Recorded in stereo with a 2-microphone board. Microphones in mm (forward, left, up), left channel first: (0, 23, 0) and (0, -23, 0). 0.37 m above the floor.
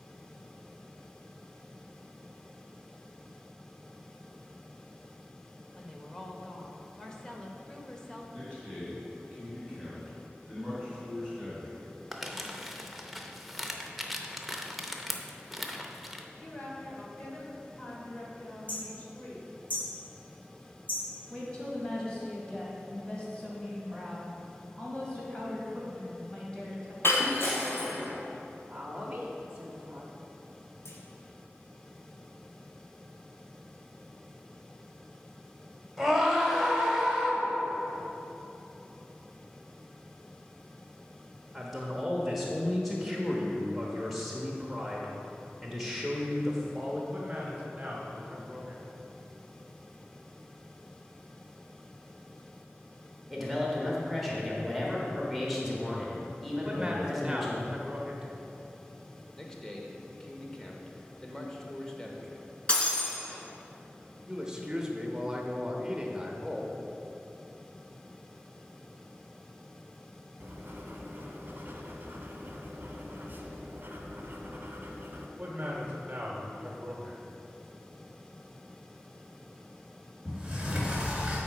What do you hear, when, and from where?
5.7 s a woman speaking: 10° left (ahead or behind), 0.9 m
8.3 s a man speaking: 15° left (ahead or behind), 2 m
12.1 s crumpling: 5° right (ahead or behind), 0.6 m
16.4 s a woman speaking: 35° left (ahead or behind), 1.5 m
18.7 s hammering: 35° left (ahead or behind), 1.8 m
21.3 s a woman speaking: 20° left (ahead or behind), 2 m
27.0 s breaking glass: 65° left (ahead or behind), 1.9 m
28.7 s a woman speaking: 25° right (ahead or behind), 0.8 m
30.9 s a clunk: 75° left (ahead or behind), 1.2 m
36.0 s a scream: 5° right (ahead or behind), 1.9 m
41.5 s a man speaking: 5° right (ahead or behind), 0.8 m
47.1 s a man speaking: 25° right (ahead or behind), 1.5 m
53.3 s a man speaking: centre (ahead or behind), 1.3 m
56.6 s a man speaking: 20° right (ahead or behind), 1.0 m
59.4 s a man speaking: 10° left (ahead or behind), 0.8 m
62.7 s breaking glass: 30° left (ahead or behind), 1.3 m
64.3 s a man speaking: 15° right (ahead or behind), 0.8 m
70.4 s writing: 55° right (ahead or behind), 0.9 m
75.4 s a man speaking: 35° right (ahead or behind), 1.0 m
80.2 s a sliding door: 20° right (ahead or behind), 2.5 m